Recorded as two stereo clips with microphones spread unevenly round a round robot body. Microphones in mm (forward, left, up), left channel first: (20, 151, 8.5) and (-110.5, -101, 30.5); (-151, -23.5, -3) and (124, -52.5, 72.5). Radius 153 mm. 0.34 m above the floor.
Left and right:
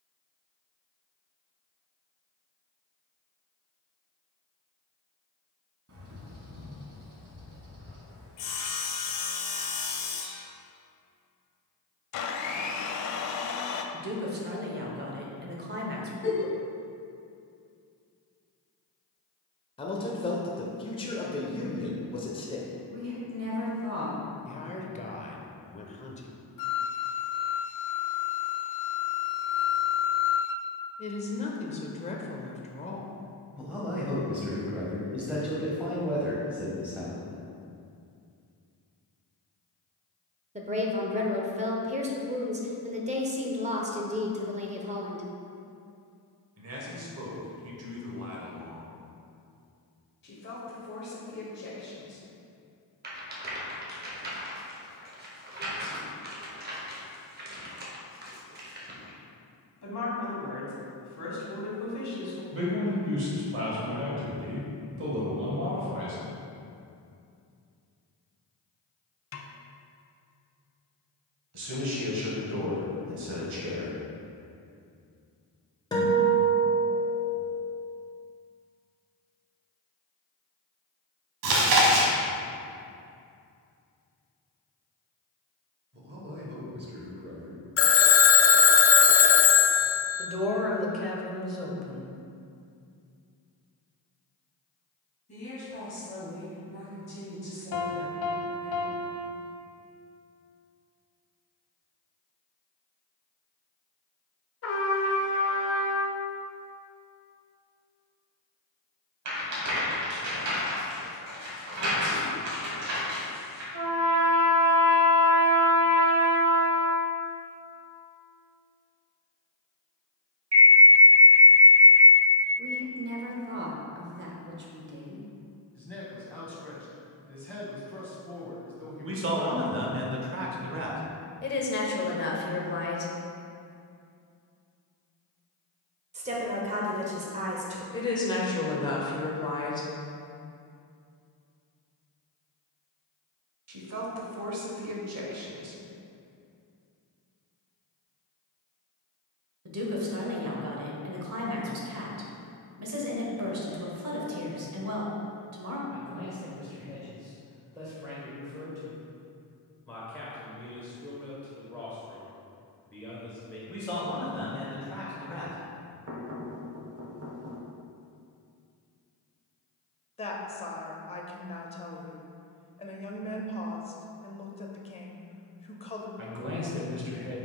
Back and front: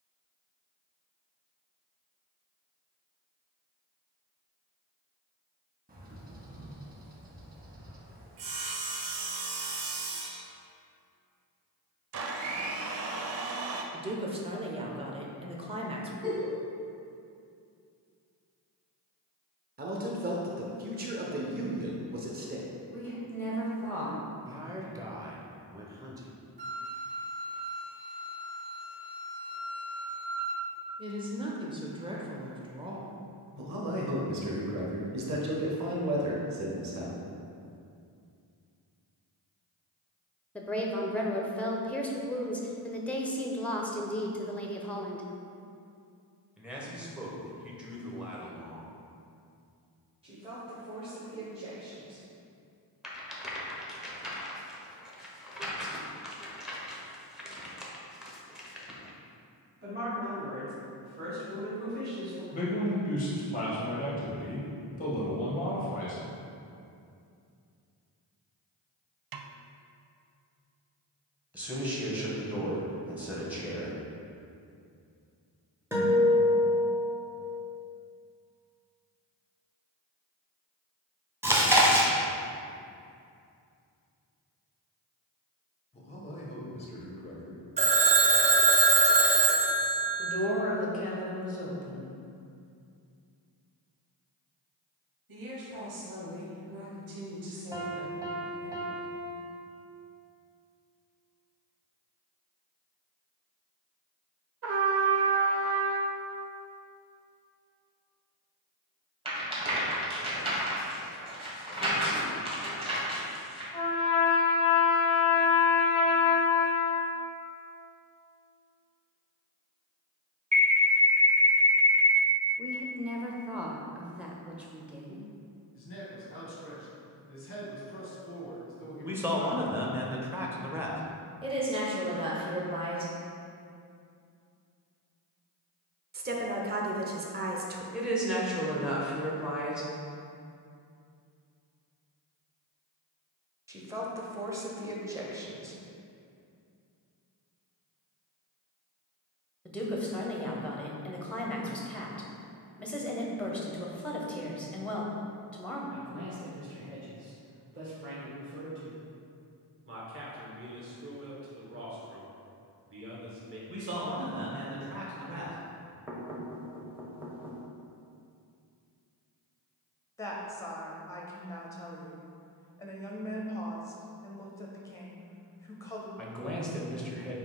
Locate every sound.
5.9 s a bird: 70° right, 1.3 m
8.4 s sawing: 40° left, 1.4 m
12.1 s a blender: 40° left, 0.6 m
13.9 s a woman speaking: 85° right, 1.0 m
16.2 s a giggle: 105° left, 2 m
19.8 s a man speaking: 45° left, 0.9 m
22.9 s a woman speaking: 120° right, 2 m
24.4 s a man speaking: 90° left, 0.9 m
26.6 s a flute: 50° left, 0.7 m
31.0 s a woman speaking: 80° left, 0.9 m
33.6 s a man speaking: 30° right, 1.5 m
40.5 s a woman speaking: 155° right, 0.8 m
46.6 s a man speaking: 105° right, 1.5 m
50.2 s a woman speaking: 75° left, 1.5 m
53.0 s a rattle: 125° right, 1.3 m
59.8 s a woman speaking: 55° left, 2 m
62.5 s a man speaking: 155° right, 1.6 m
69.3 s a snare drum: 10° left, 0.5 m
71.5 s a man speaking: 100° right, 2 m
75.9 s a guitar: 100° left, 1.5 m
81.4 s chewing: 90° right, 1.3 m
85.9 s a man speaking: 155° right, 1.7 m
87.8 s a phone ringing: 70° left, 0.7 m
90.2 s a woman speaking: 150° left, 1.4 m
95.3 s a woman speaking: straight ahead, 2.0 m
97.7 s a piano: 75° left, 0.8 m
104.6 s a trumpet: 40° left, 0.9 m
109.2 s a rattle: 85° right, 2 m
113.7 s a trumpet: 130° right, 2.5 m
120.5 s an alarm: 80° right, 1.9 m
122.6 s a woman speaking: 115° right, 1.0 m
125.7 s a man speaking: 145° left, 2 m
129.0 s a man speaking: 105° right, 1.0 m
131.4 s a woman speaking: 75° left, 1.1 m
136.1 s a woman speaking: 60° right, 1.0 m
137.9 s a woman speaking: 110° left, 1.2 m
143.7 s a woman speaking: 95° right, 1.3 m
149.7 s a woman speaking: 115° right, 1.4 m
155.9 s a man speaking: 40° right, 1.7 m
159.8 s a man speaking: 5° right, 1.4 m
163.7 s a man speaking: 15° right, 2 m
166.1 s knocking: 105° right, 1.2 m
170.2 s a woman speaking: 115° left, 1.1 m
176.2 s a man speaking: 125° right, 1.4 m